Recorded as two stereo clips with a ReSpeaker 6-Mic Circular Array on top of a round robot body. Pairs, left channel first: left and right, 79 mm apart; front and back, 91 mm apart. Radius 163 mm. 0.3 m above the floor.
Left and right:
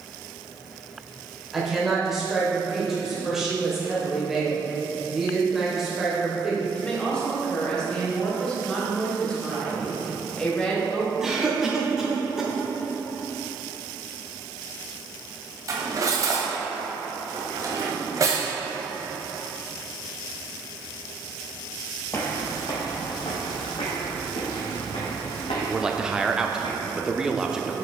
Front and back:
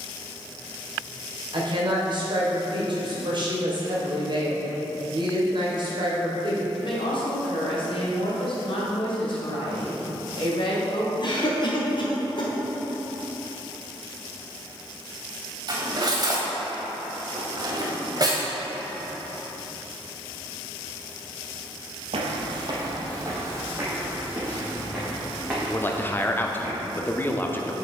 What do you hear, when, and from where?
1.5 s a woman speaking: 175° right, 2.5 m
6.7 s a woman speaking: 10° left, 2.5 m
11.2 s a cough: 5° right, 1.3 m
15.7 s cutlery clinking: 135° right, 1.6 m
22.1 s footsteps: 155° left, 0.8 m; by 26.7 s 100° left, 3.5 m
25.7 s a man speaking: 20° right, 0.9 m